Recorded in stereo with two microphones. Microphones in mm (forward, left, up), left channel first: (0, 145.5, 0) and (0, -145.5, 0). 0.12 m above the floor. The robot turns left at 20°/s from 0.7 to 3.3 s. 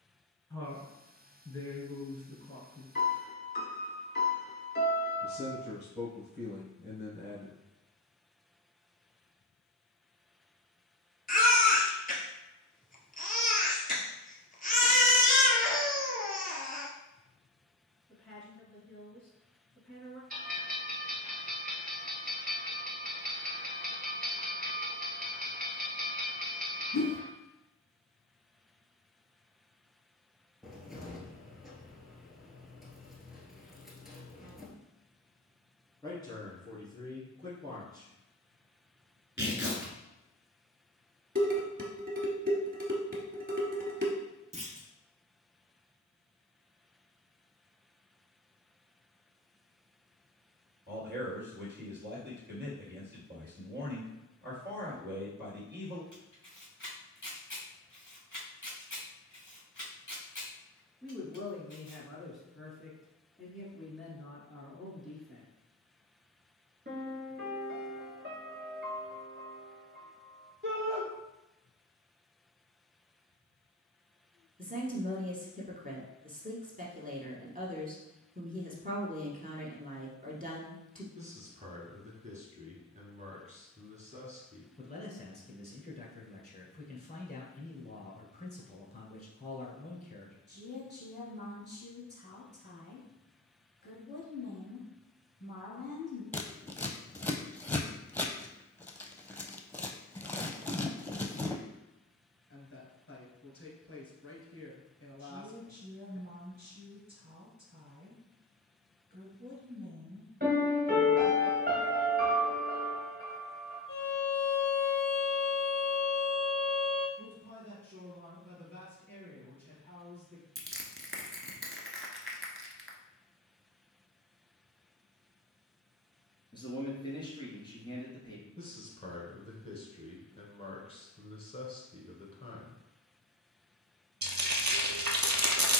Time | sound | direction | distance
0.5 | a woman speaking | 10° left (ahead or behind) | 1.5 m
3.0 | a piano | 30° left (ahead or behind) | 0.6 m
5.2 | a man speaking | 25° left (ahead or behind) | 1.8 m
11.3 | a baby crying | 25° left (ahead or behind) | 1.1 m
18.1 | a woman speaking | 5° left (ahead or behind) | 1.9 m
20.3 | a bell | 30° right (ahead or behind) | 0.9 m
26.9 | a whoosh | 60° left (ahead or behind) | 0.6 m
30.6 | a cupboard door | centre (ahead or behind) | 0.9 m
36.0 | a man speaking | 15° left (ahead or behind) | 1.2 m
39.4 | tearing paper | 10° right (ahead or behind) | 1.7 m
41.4 | dishes clattering | 30° right (ahead or behind) | 1.1 m
44.5 | a clunk | 20° right (ahead or behind) | 0.7 m
50.9 | a man speaking | 35° right (ahead or behind) | 1.9 m
56.1 | a camera shutter | 70° left (ahead or behind) | 2.5 m
61.0 | a man speaking | centre (ahead or behind) | 1.7 m
66.8 | a piano | 35° right (ahead or behind) | 0.9 m
70.6 | a shout | 40° right (ahead or behind) | 1.7 m
74.6 | a woman speaking | 25° right (ahead or behind) | 1.2 m
81.2 | a man speaking | 25° right (ahead or behind) | 1.5 m
84.8 | a man speaking | 25° left (ahead or behind) | 1.2 m
90.5 | a woman speaking | 30° left (ahead or behind) | 1.2 m
96.3 | scissors | 5° left (ahead or behind) | 0.5 m
102.5 | a woman speaking | 45° left (ahead or behind) | 1.5 m
105.2 | a woman speaking | 30° right (ahead or behind) | 1.8 m
110.4 | a piano | 35° right (ahead or behind) | 1.8 m
113.9 | a violin | 80° left | 2 m
117.2 | a man speaking | 5° left (ahead or behind) | 2.5 m
120.5 | crushing | 40° right (ahead or behind) | 0.8 m
126.5 | a man speaking | 15° left (ahead or behind) | 1.6 m
128.6 | a man speaking | 20° left (ahead or behind) | 1.0 m
134.2 | frying | 60° right (ahead or behind) | 0.6 m